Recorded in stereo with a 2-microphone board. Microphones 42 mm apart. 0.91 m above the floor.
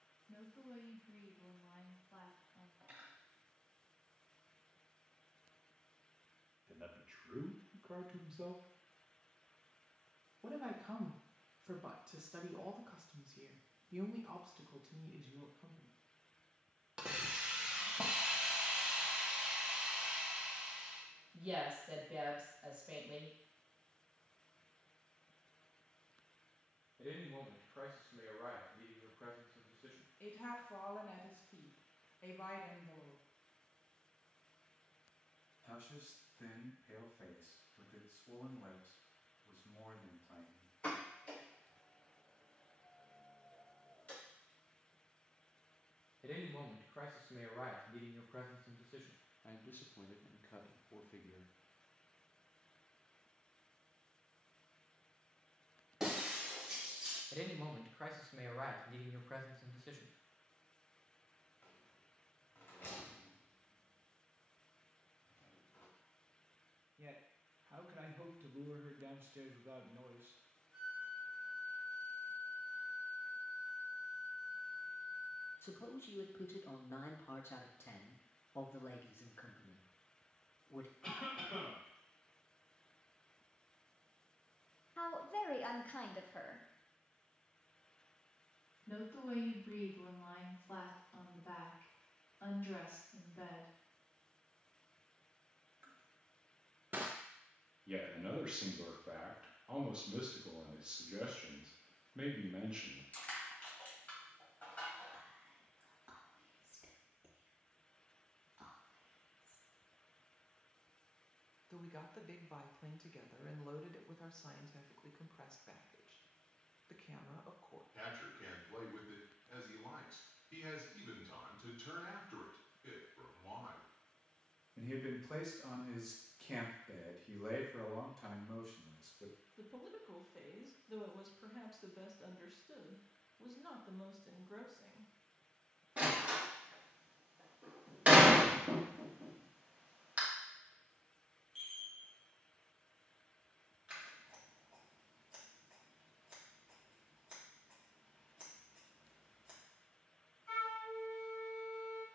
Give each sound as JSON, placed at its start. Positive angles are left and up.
{"t": 0.3, "sound": "a woman speaking", "side_deg": 70, "distance_m": 1.5}
{"t": 2.8, "sound": "cutlery clinking", "side_deg": -45, "distance_m": 1.1}
{"t": 6.7, "sound": "a man speaking", "side_deg": -20, "distance_m": 0.7}
{"t": 10.4, "sound": "a woman speaking", "side_deg": -20, "distance_m": 0.6}
{"t": 17.0, "sound": "a hiss", "side_deg": -25, "distance_m": 0.6}
{"t": 21.3, "sound": "a woman speaking", "side_deg": -40, "distance_m": 1.3}
{"t": 27.0, "sound": "a man speaking", "side_deg": 15, "distance_m": 1.2}
{"t": 30.2, "sound": "a woman speaking", "side_deg": 40, "distance_m": 1.1}
{"t": 35.6, "sound": "a man speaking", "side_deg": 70, "distance_m": 1.9}
{"t": 40.8, "sound": "a pop", "side_deg": 35, "distance_m": 1.9}
{"t": 46.2, "sound": "a man speaking", "side_deg": 15, "distance_m": 0.7}
{"t": 49.4, "sound": "a man speaking", "side_deg": 50, "distance_m": 0.6}
{"t": 56.0, "sound": "breaking glass", "side_deg": -15, "distance_m": 1.5}
{"t": 57.3, "sound": "a man speaking", "side_deg": 0, "distance_m": 0.8}
{"t": 61.6, "sound": "a rattle", "side_deg": 70, "distance_m": 1.0}
{"t": 67.0, "sound": "a man speaking", "side_deg": -60, "distance_m": 0.7}
{"t": 70.7, "sound": "a flute", "side_deg": -25, "distance_m": 1.8}
{"t": 75.6, "sound": "a man speaking", "side_deg": 70, "distance_m": 0.7}
{"t": 81.0, "sound": "a cough", "side_deg": 15, "distance_m": 1.9}
{"t": 85.0, "sound": "a woman speaking", "side_deg": 35, "distance_m": 0.5}
{"t": 88.9, "sound": "a woman speaking", "side_deg": 60, "distance_m": 1.8}
{"t": 95.8, "sound": "crushing", "side_deg": -50, "distance_m": 0.6}
{"t": 97.9, "sound": "a man speaking", "side_deg": -25, "distance_m": 0.9}
{"t": 103.1, "sound": "crushing", "side_deg": 35, "distance_m": 1.5}
{"t": 105.1, "sound": "whispering", "side_deg": -70, "distance_m": 1.2}
{"t": 111.7, "sound": "a woman speaking", "side_deg": 20, "distance_m": 0.6}
{"t": 117.9, "sound": "a man speaking", "side_deg": 25, "distance_m": 2.0}
{"t": 124.8, "sound": "a man speaking", "side_deg": 5, "distance_m": 1.0}
{"t": 129.6, "sound": "a woman speaking", "side_deg": -5, "distance_m": 0.6}
{"t": 136.0, "sound": "a door slam", "side_deg": -35, "distance_m": 1.2}
{"t": 141.6, "sound": "a chime", "side_deg": 0, "distance_m": 1.9}
{"t": 143.9, "sound": "scissors", "side_deg": -25, "distance_m": 1.4}
{"t": 150.5, "sound": "a flute", "side_deg": 30, "distance_m": 1.7}